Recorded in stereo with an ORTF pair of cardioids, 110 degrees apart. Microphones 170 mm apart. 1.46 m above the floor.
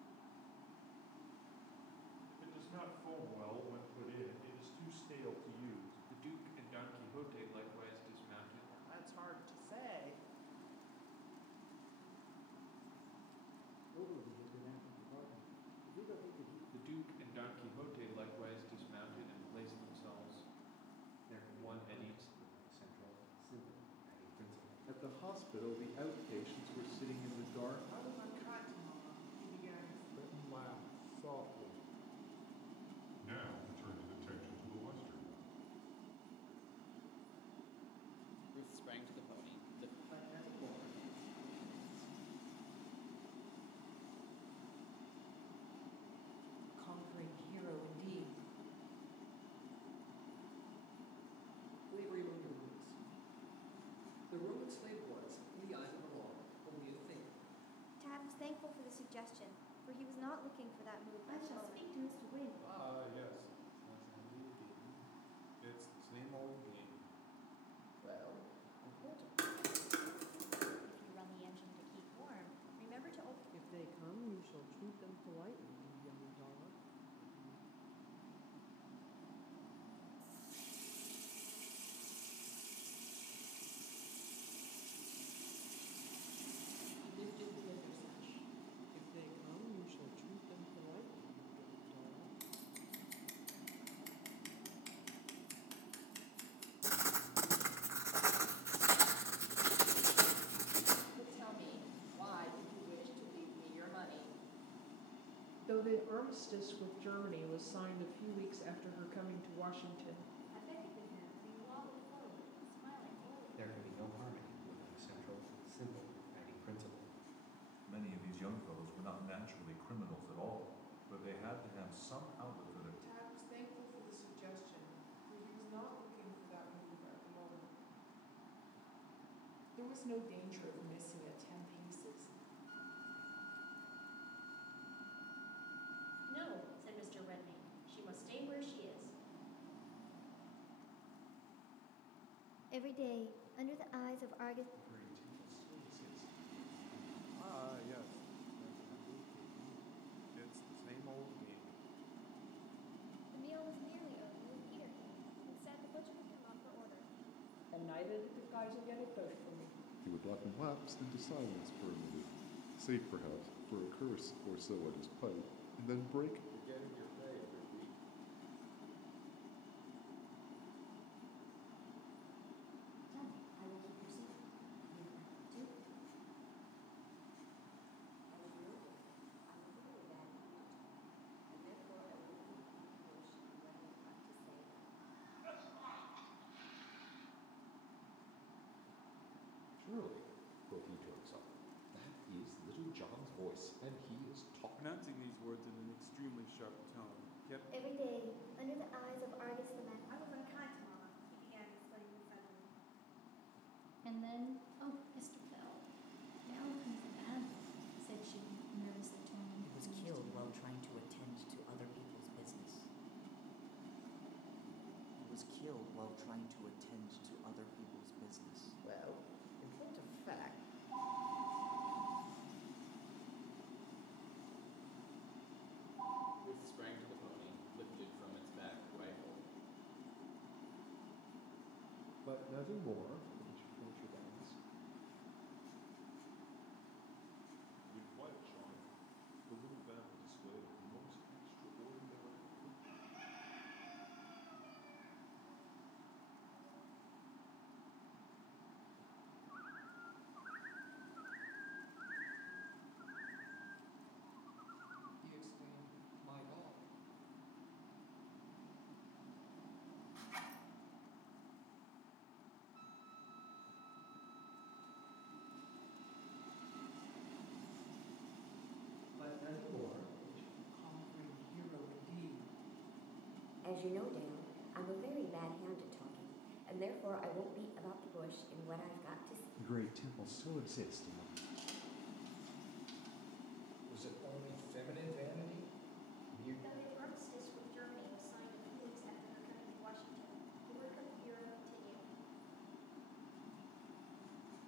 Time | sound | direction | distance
2.3 | a man speaking | 65° right | 2.5 m
6.1 | a man speaking | 55° right | 2 m
8.7 | a woman speaking | 25° right | 1.1 m
13.9 | a man speaking | 60° left | 0.7 m
16.7 | a man speaking | 70° right | 1.9 m
21.3 | a man speaking | 65° right | 1.9 m
24.9 | a man speaking | 15° left | 0.8 m
27.9 | a woman speaking | 35° right | 2 m
30.1 | a man speaking | 15° left | 0.9 m
33.2 | a man speaking | 20° right | 2.5 m
38.5 | a man speaking | 40° left | 0.6 m
40.1 | a man speaking | 60° right | 2 m
46.8 | a woman speaking | 35° right | 1.2 m
51.9 | a man speaking | 55° right | 1.8 m
58.0 | a woman speaking | 5° left | 0.8 m
61.3 | a woman speaking | 45° right | 1.5 m
62.6 | a man speaking | 35° right | 1.5 m
68.0 | a man speaking | 30° right | 1.4 m
69.4 | typing on a keyboard | 70° right | 1.1 m
70.9 | a woman speaking | 5° left | 1.3 m
73.5 | a woman speaking | 5° right | 0.5 m
80.2 | a running tap | 55° right | 2.0 m
87.0 | a woman speaking | 30° right | 1.7 m
88.9 | a woman speaking | 40° right | 0.7 m
92.4 | scissors | 5° left | 1.5 m
96.8 | writing | 15° right | 0.5 m
101.2 | a woman speaking | 30° right | 1.8 m
105.7 | a woman speaking | 60° right | 0.6 m
110.5 | a woman speaking | 25° right | 1.8 m
113.6 | a man speaking | 45° right | 1.7 m
117.9 | a man speaking | 15° right | 1.8 m
123.0 | a woman speaking | 50° right | 2.5 m
129.8 | a woman speaking | 50° right | 1.6 m
132.7 | a flute | 70° right | 2.5 m
136.3 | a woman speaking | 45° right | 2.5 m
142.7 | a woman speaking | 65° left | 0.5 m
144.8 | a man speaking | 40° right | 1.3 m
147.3 | a man speaking | 15° right | 0.6 m
153.3 | a woman speaking | 30° left | 0.6 m
157.7 | a woman speaking | 55° left | 0.7 m
160.1 | a man speaking | 55° left | 0.5 m
166.5 | a man speaking | 55° right | 0.7 m
173.1 | a woman speaking | 20° right | 2 m
178.3 | a woman speaking | 60° right | 2 m
185.0 | a cough | 60° right | 2.5 m
189.8 | a man speaking | 30° right | 0.7 m
194.8 | a man speaking | 15° left | 0.8 m
197.7 | a woman speaking | 10° right | 1.6 m
200.1 | a woman speaking | 35° right | 1.6 m
204.0 | a woman speaking | 45° right | 1.4 m
209.6 | a man speaking | 55° left | 0.9 m
215.2 | a man speaking | 20° right | 0.9 m
218.8 | a man speaking | 55° left | 0.8 m
220.8 | a phone ringing | 50° right | 1.2 m
226.4 | a man speaking | 5° right | 1.2 m
232.2 | a man speaking | 30° right | 0.7 m
237.9 | a man speaking | 35° right | 0.8 m
242.8 | a bird | 35° right | 1.9 m
249.5 | a bird | straight ahead | 0.6 m
255.2 | a man speaking | 60° right | 1.4 m
260.1 | a zipper | 15° right | 2 m
262.7 | a flute | 55° right | 1.3 m
269.2 | a man speaking | 40° right | 2 m
270.7 | a woman speaking | 45° right | 1.8 m
273.6 | a woman speaking | 10° right | 1.5 m
279.6 | a man speaking | 30° left | 0.5 m
281.4 | crushing | 55° right | 1.6 m
283.9 | a man speaking | 35° right | 2.5 m
286.6 | a woman speaking | 60° right | 2.5 m